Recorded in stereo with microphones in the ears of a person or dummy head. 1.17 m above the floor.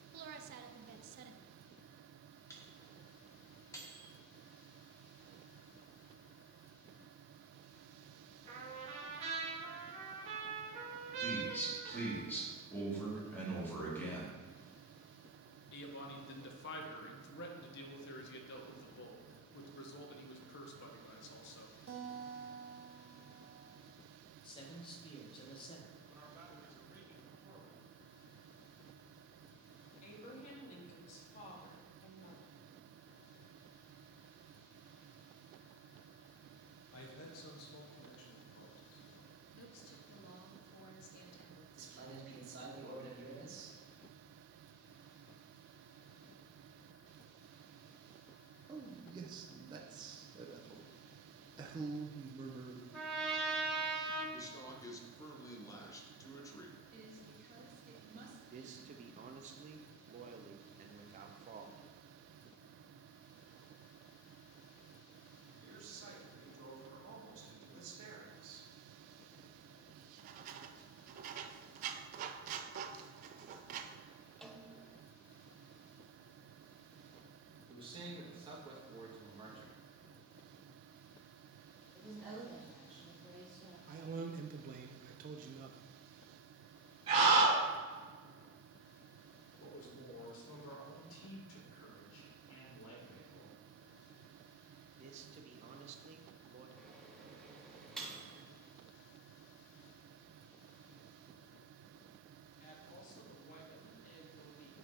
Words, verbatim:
Laura sat up in bed suddenly. Please, please, over and over again. Giovanni then defied her and threatened to deal with her as he had dealt with the bull, with the result that he was cursed by the gods also. Seven spears in the center. But our battle is raging horrible. Abraham Lincoln's father and mother. I have met some small connection with politics. Luke's took the long horns and emeralds. Is planet be inside the orbit of Uranus? Oh, yes, that's at Ethel. Ethel murder. The stock is firmly lashed to a tree. It is because it must is to be honestly, loyally, and without fraud. Your sight drove her almost into hysterics. It was saying that the southwest boards were merging. It was an elegant action of raised up. I alone can complain. I told you nothing. What was more, some of our own team took courage and led it. Is to be honestly loyal. And also the white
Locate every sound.
0.1 s a woman speaking: 50° right (ahead or behind), 0.7 m
2.5 s a microwave: 15° left (ahead or behind), 0.8 m
8.5 s a trumpet: 35° right (ahead or behind), 1.7 m
11.2 s a man speaking: 10° left (ahead or behind), 2.5 m
15.7 s a man speaking: 60° left (ahead or behind), 1.0 m
21.9 s a guitar: 65° right (ahead or behind), 0.9 m
24.4 s a man speaking: 25° left (ahead or behind), 1.2 m
26.1 s a man speaking: 10° right (ahead or behind), 1.4 m
30.0 s a woman speaking: 40° left (ahead or behind), 1.6 m
36.9 s a man speaking: 75° left (ahead or behind), 1.1 m
39.5 s a woman speaking: 85° left, 1.5 m
41.7 s a man speaking: 65° right (ahead or behind), 2.5 m
48.7 s a man speaking: 25° right (ahead or behind), 0.6 m
52.9 s a trumpet: centre (ahead or behind), 2.0 m
54.3 s a man speaking: 15° left (ahead or behind), 0.9 m
56.9 s a woman speaking: 40° right (ahead or behind), 2.0 m
58.5 s a man speaking: 35° right (ahead or behind), 0.5 m
65.5 s a man speaking: 75° right (ahead or behind), 2.5 m
69.9 s writing: 45° right (ahead or behind), 0.6 m
74.4 s a snare drum: 5° left (ahead or behind), 0.6 m
77.7 s a man speaking: 30° right (ahead or behind), 1.8 m
81.9 s a woman speaking: centre (ahead or behind), 2.5 m
83.9 s a man speaking: 40° right (ahead or behind), 0.5 m
87.1 s a scream: 30° right (ahead or behind), 1.6 m
89.6 s a man speaking: 75° left (ahead or behind), 2.5 m
95.0 s a man speaking: 40° right (ahead or behind), 0.8 m
96.8 s a microwave: 5° left (ahead or behind), 1.3 m
102.6 s a woman speaking: 45° left (ahead or behind), 1.4 m